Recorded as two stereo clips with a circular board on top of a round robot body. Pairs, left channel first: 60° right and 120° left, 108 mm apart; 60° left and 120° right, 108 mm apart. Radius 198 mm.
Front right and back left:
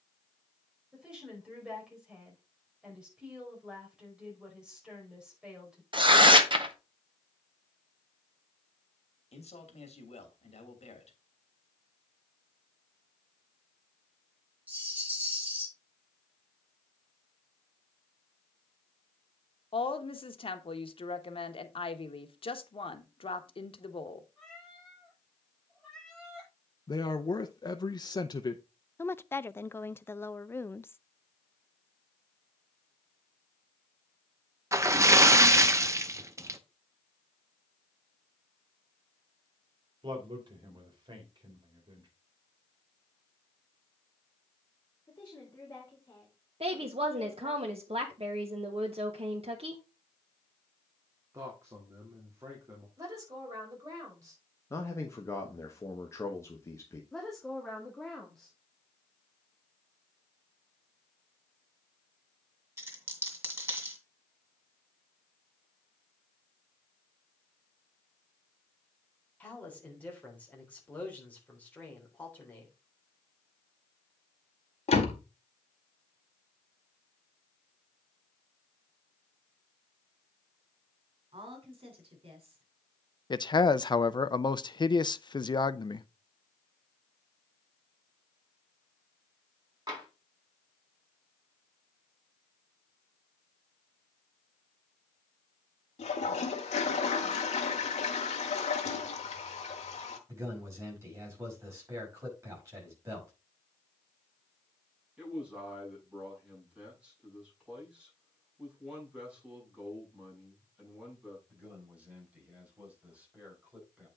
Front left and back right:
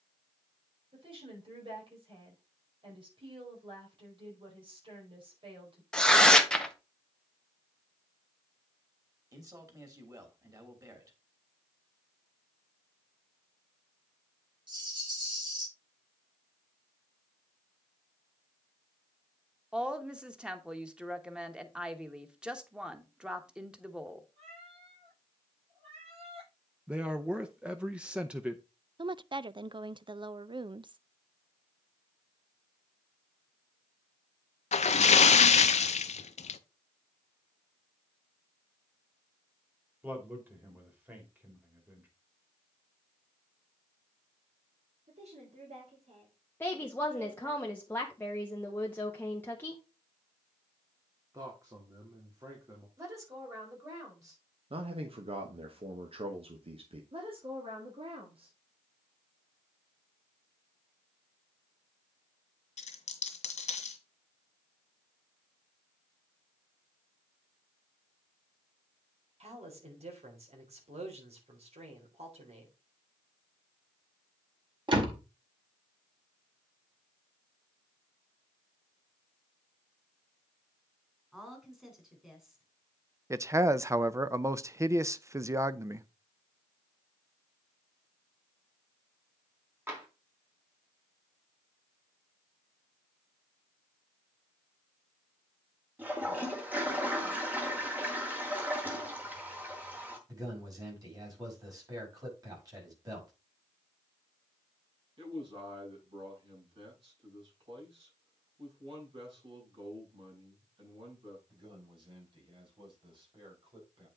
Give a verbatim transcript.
The fisherman threw back his head, and his peal of laughter did what his sternness failed to do. Insult me as you will, and I will bear it. Old Missus Temple used to recommend an ivy leaf, just one, dropped into the bowl. They are worth every cent of it. So much better than going to the lower rooms. Blood looked at him with a faint kindling of interest. The fisherman threw back his head. Babies wasn't as common as blackberries in the woods o' Kentucky. Box on them and frank them. Let us go around the grounds. Not having forgotten their former troubles with these people. Let us go around the grounds. Callous indifference and explosions from strain alternate. All consented to this. It has, however, a most hideous physiognomy. The gun was empty, as was the spare clip pouch at his belt. It was I that brought him thence to this place, with one vessel of gold money and one vessel. The gun was empty, as was the spare clip pouch.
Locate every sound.
0.9 s a woman speaking: 160° right, 5 m
5.9 s tearing paper: 140° left, 1.4 m
9.3 s a man speaking: 65° right, 3 m
14.7 s a rattle: 165° right, 6 m
19.7 s a woman speaking: 40° right, 1.4 m
24.4 s a cat meowing: 150° right, 6.5 m
26.9 s a man speaking: 45° right, 0.9 m
29.0 s a woman speaking: 120° right, 0.7 m
34.7 s a splash: 55° left, 0.6 m
40.0 s a man speaking: 165° left, 3.5 m
45.1 s a woman speaking: 130° right, 3 m
46.6 s a woman speaking: 130° left, 1.5 m
51.3 s a man speaking: straight behind, 3 m
53.0 s a woman speaking: 175° left, 5 m
54.7 s a man speaking: 120° right, 1.5 m
57.1 s a woman speaking: 150° right, 2.5 m
62.8 s a dropped coin: 50° left, 1.6 m
69.4 s a man speaking: 135° right, 3.5 m
74.9 s a door slam: 75° right, 2 m
81.3 s a woman speaking: 155° left, 3.5 m
83.3 s a man speaking: 70° right, 0.8 m
89.9 s tapping: 170° left, 4 m
96.0 s a toilet flushing: 45° right, 1.0 m
100.3 s a man speaking: 175° right, 6 m
105.2 s a man speaking: 160° right, 7 m
111.5 s a man speaking: 165° right, 5 m